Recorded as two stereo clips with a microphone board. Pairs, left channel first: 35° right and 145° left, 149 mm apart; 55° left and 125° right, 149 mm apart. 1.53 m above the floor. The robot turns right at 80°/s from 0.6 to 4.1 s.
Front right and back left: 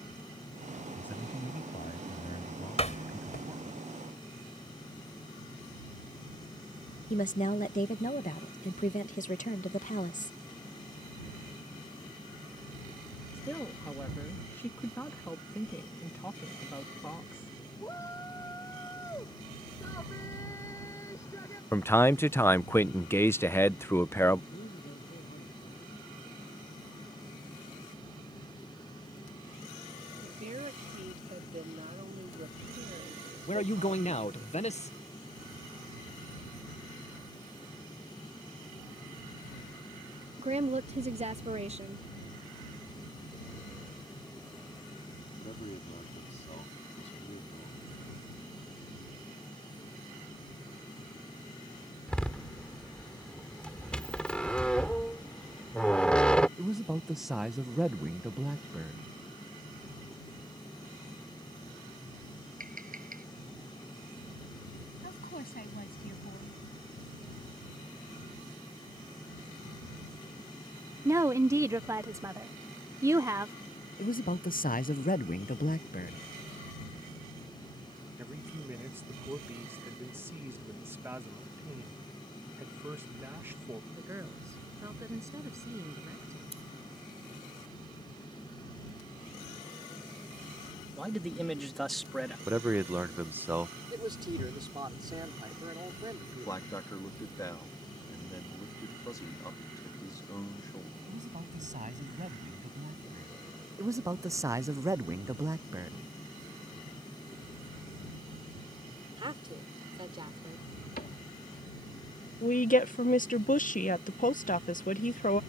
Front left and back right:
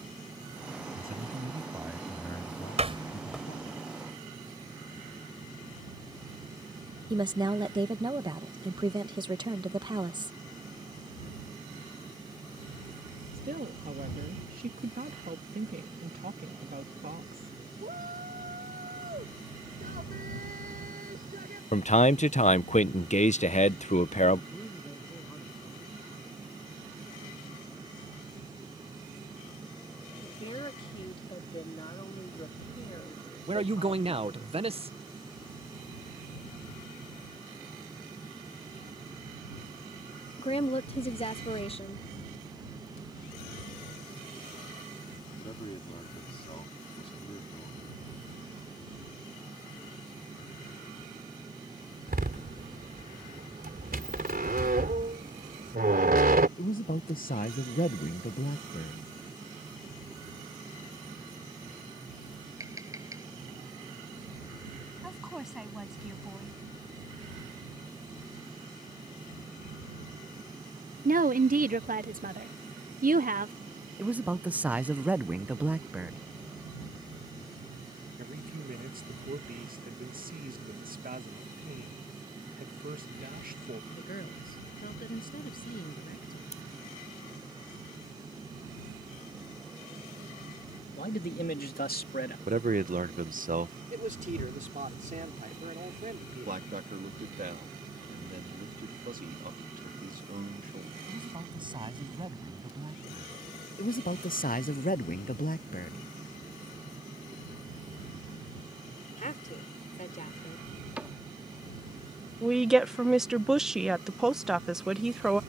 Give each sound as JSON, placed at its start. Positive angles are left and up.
{"t": 0.9, "sound": "a man speaking", "azimuth_deg": -125}
{"t": 2.8, "sound": "a door slam", "azimuth_deg": -80}
{"t": 7.1, "sound": "a woman speaking", "azimuth_deg": -65}
{"t": 13.3, "sound": "a woman speaking", "azimuth_deg": -110}
{"t": 17.8, "sound": "a shout", "azimuth_deg": -105}
{"t": 21.7, "sound": "a man speaking", "azimuth_deg": 35}
{"t": 24.5, "sound": "a man speaking", "azimuth_deg": -20}
{"t": 30.2, "sound": "a woman speaking", "azimuth_deg": 110}
{"t": 33.5, "sound": "a man speaking", "azimuth_deg": -75}
{"t": 40.4, "sound": "a woman speaking", "azimuth_deg": 105}
{"t": 45.4, "sound": "a man speaking", "azimuth_deg": 5}
{"t": 52.1, "sound": "a door slam", "azimuth_deg": -120}
{"t": 56.6, "sound": "a man speaking", "azimuth_deg": 60}
{"t": 62.6, "sound": "tapping", "azimuth_deg": 170}
{"t": 65.0, "sound": "a woman speaking", "azimuth_deg": -35}
{"t": 71.0, "sound": "a woman speaking", "azimuth_deg": -145}
{"t": 74.0, "sound": "a man speaking", "azimuth_deg": -45}
{"t": 78.2, "sound": "a man speaking", "azimuth_deg": -140}
{"t": 83.9, "sound": "a woman speaking", "azimuth_deg": 75}
{"t": 86.5, "sound": "scissors", "azimuth_deg": 15}
{"t": 91.0, "sound": "a man speaking", "azimuth_deg": 55}
{"t": 92.5, "sound": "a man speaking", "azimuth_deg": -140}
{"t": 93.9, "sound": "a man speaking", "azimuth_deg": -155}
{"t": 96.5, "sound": "a man speaking", "azimuth_deg": -100}
{"t": 101.0, "sound": "a man speaking", "azimuth_deg": 180}
{"t": 103.8, "sound": "a man speaking", "azimuth_deg": 75}
{"t": 109.2, "sound": "a woman speaking", "azimuth_deg": 90}
{"t": 111.0, "sound": "a cupboard door", "azimuth_deg": -45}
{"t": 112.4, "sound": "a woman speaking", "azimuth_deg": -35}